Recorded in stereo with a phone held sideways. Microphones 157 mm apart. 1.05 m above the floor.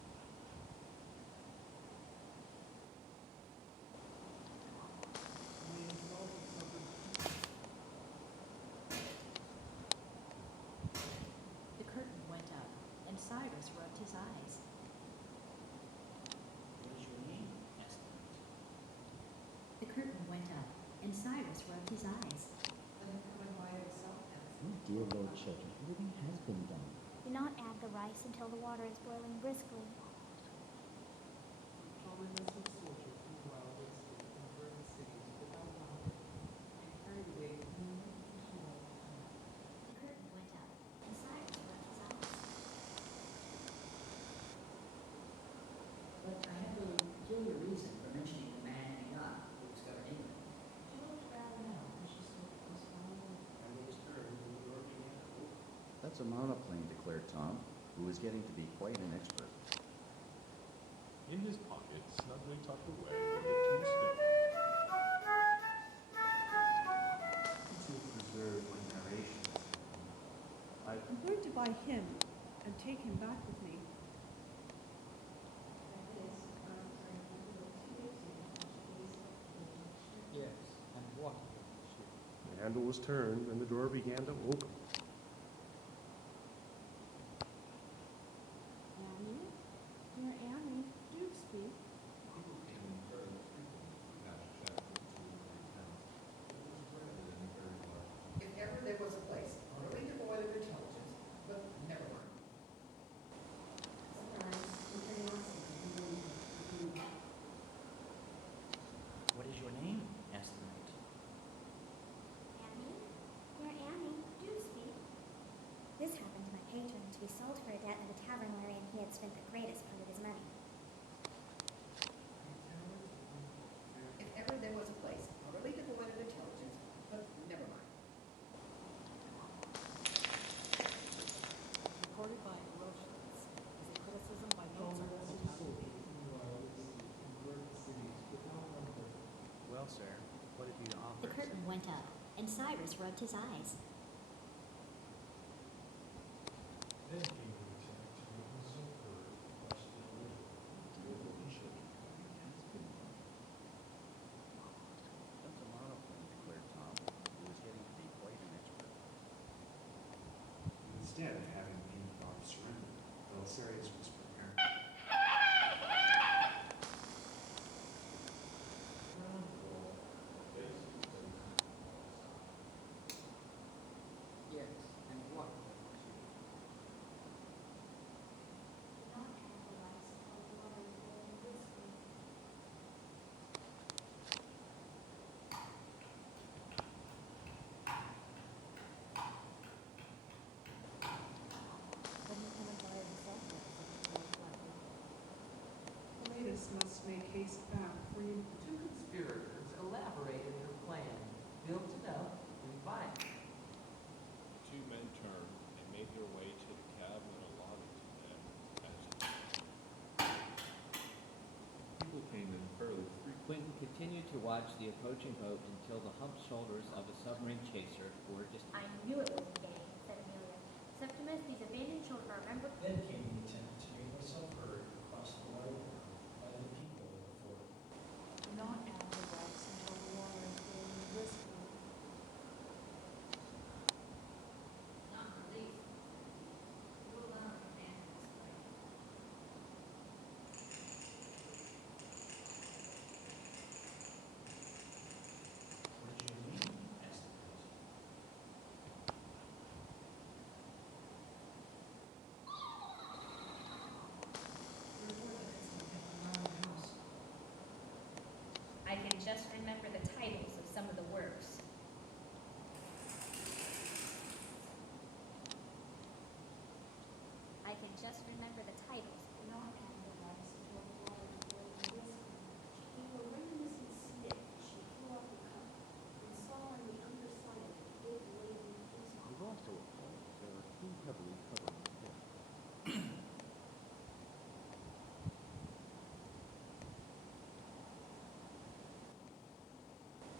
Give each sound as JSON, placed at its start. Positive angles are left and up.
{"t": 5.6, "sound": "a man speaking", "side_deg": -20, "distance_m": 3.0}
{"t": 7.2, "sound": "a rattle", "side_deg": -20, "distance_m": 1.5}
{"t": 11.8, "sound": "a woman speaking", "side_deg": -25, "distance_m": 1.2}
{"t": 16.8, "sound": "a man speaking", "side_deg": -40, "distance_m": 2.0}
{"t": 19.8, "sound": "a woman speaking", "side_deg": 65, "distance_m": 1.4}
{"t": 23.0, "sound": "a woman speaking", "side_deg": -45, "distance_m": 6.5}
{"t": 24.6, "sound": "a man speaking", "side_deg": -35, "distance_m": 0.5}
{"t": 27.2, "sound": "a woman speaking", "side_deg": 10, "distance_m": 0.5}
{"t": 32.0, "sound": "a woman speaking", "side_deg": 10, "distance_m": 2.5}
{"t": 37.7, "sound": "a woman speaking", "side_deg": -65, "distance_m": 6.0}
{"t": 39.9, "sound": "a woman speaking", "side_deg": -25, "distance_m": 3.0}
{"t": 46.2, "sound": "a man speaking", "side_deg": -85, "distance_m": 2.0}
{"t": 50.9, "sound": "a woman speaking", "side_deg": -65, "distance_m": 6.0}
{"t": 53.4, "sound": "a man speaking", "side_deg": -30, "distance_m": 2.5}
{"t": 56.0, "sound": "a man speaking", "side_deg": -20, "distance_m": 0.6}
{"t": 61.3, "sound": "a man speaking", "side_deg": -30, "distance_m": 0.8}
{"t": 63.1, "sound": "a flute", "side_deg": 20, "distance_m": 0.7}
{"t": 67.7, "sound": "a man speaking", "side_deg": 15, "distance_m": 2.5}
{"t": 71.1, "sound": "a woman speaking", "side_deg": -60, "distance_m": 0.8}
{"t": 75.9, "sound": "a woman speaking", "side_deg": -40, "distance_m": 4.5}
{"t": 80.3, "sound": "a man speaking", "side_deg": 35, "distance_m": 1.1}
{"t": 82.4, "sound": "a man speaking", "side_deg": -20, "distance_m": 0.5}
{"t": 89.0, "sound": "a woman speaking", "side_deg": -25, "distance_m": 0.6}
{"t": 92.3, "sound": "a man speaking", "side_deg": -65, "distance_m": 4.5}
{"t": 98.4, "sound": "a man speaking", "side_deg": -65, "distance_m": 4.0}
{"t": 104.1, "sound": "a woman speaking", "side_deg": -55, "distance_m": 5.5}
{"t": 107.0, "sound": "tapping", "side_deg": -75, "distance_m": 3.5}
{"t": 109.3, "sound": "a man speaking", "side_deg": -10, "distance_m": 1.2}
{"t": 112.5, "sound": "a woman speaking", "side_deg": -10, "distance_m": 1.6}
{"t": 116.0, "sound": "a woman speaking", "side_deg": -60, "distance_m": 1.1}
{"t": 122.4, "sound": "a man speaking", "side_deg": 25, "distance_m": 4.0}
{"t": 124.2, "sound": "a man speaking", "side_deg": -70, "distance_m": 2.0}
{"t": 130.1, "sound": "frying", "side_deg": -40, "distance_m": 0.6}
{"t": 132.0, "sound": "a man speaking", "side_deg": -35, "distance_m": 0.8}
{"t": 134.7, "sound": "a woman speaking", "side_deg": 45, "distance_m": 2.0}
{"t": 139.7, "sound": "a man speaking", "side_deg": -20, "distance_m": 0.6}
{"t": 141.2, "sound": "a woman speaking", "side_deg": -35, "distance_m": 0.9}
{"t": 147.1, "sound": "a man speaking", "side_deg": -75, "distance_m": 5.5}
{"t": 150.7, "sound": "a man speaking", "side_deg": -60, "distance_m": 1.4}
{"t": 155.4, "sound": "a man speaking", "side_deg": -10, "distance_m": 0.8}
{"t": 160.8, "sound": "a man speaking", "side_deg": -45, "distance_m": 2.0}
{"t": 164.6, "sound": "a scream", "side_deg": 10, "distance_m": 1.6}
{"t": 169.0, "sound": "a man speaking", "side_deg": -55, "distance_m": 3.0}
{"t": 173.1, "sound": "a finger snap", "side_deg": 80, "distance_m": 0.9}
{"t": 174.5, "sound": "a man speaking", "side_deg": 25, "distance_m": 2.0}
{"t": 179.0, "sound": "a woman speaking", "side_deg": 10, "distance_m": 4.5}
{"t": 185.5, "sound": "typing on a keyboard", "side_deg": -65, "distance_m": 4.0}
{"t": 192.3, "sound": "a woman speaking", "side_deg": -35, "distance_m": 0.7}
{"t": 196.2, "sound": "a woman speaking", "side_deg": -75, "distance_m": 2.5}
{"t": 198.5, "sound": "a woman speaking", "side_deg": 5, "distance_m": 3.5}
{"t": 203.2, "sound": "a finger snap", "side_deg": -25, "distance_m": 3.5}
{"t": 204.5, "sound": "a man speaking", "side_deg": 45, "distance_m": 0.9}
{"t": 209.2, "sound": "typing on a keyboard", "side_deg": -20, "distance_m": 3.5}
{"t": 212.0, "sound": "a man speaking", "side_deg": -75, "distance_m": 1.1}
{"t": 213.5, "sound": "a man speaking", "side_deg": 35, "distance_m": 0.6}
{"t": 218.7, "sound": "a woman speaking", "side_deg": -15, "distance_m": 1.6}
{"t": 222.8, "sound": "a man speaking", "side_deg": -35, "distance_m": 6.5}
{"t": 228.5, "sound": "a woman speaking", "side_deg": 0, "distance_m": 2.0}
{"t": 235.1, "sound": "a woman speaking", "side_deg": -35, "distance_m": 7.0}
{"t": 240.5, "sound": "a bell", "side_deg": 15, "distance_m": 3.5}
{"t": 246.0, "sound": "a man speaking", "side_deg": -40, "distance_m": 5.0}
{"t": 252.5, "sound": "laughter", "side_deg": 35, "distance_m": 2.0}
{"t": 255.0, "sound": "a woman speaking", "side_deg": -65, "distance_m": 5.5}
{"t": 258.9, "sound": "a woman speaking", "side_deg": 65, "distance_m": 1.9}
{"t": 262.7, "sound": "a bird", "side_deg": -60, "distance_m": 4.0}
{"t": 267.6, "sound": "a woman speaking", "side_deg": 20, "distance_m": 0.7}
{"t": 269.4, "sound": "a woman speaking", "side_deg": -10, "distance_m": 5.0}
{"t": 272.7, "sound": "a woman speaking", "side_deg": -45, "distance_m": 3.0}
{"t": 279.2, "sound": "a man speaking", "side_deg": 20, "distance_m": 0.6}
{"t": 282.9, "sound": "throat clearing", "side_deg": 0, "distance_m": 1.2}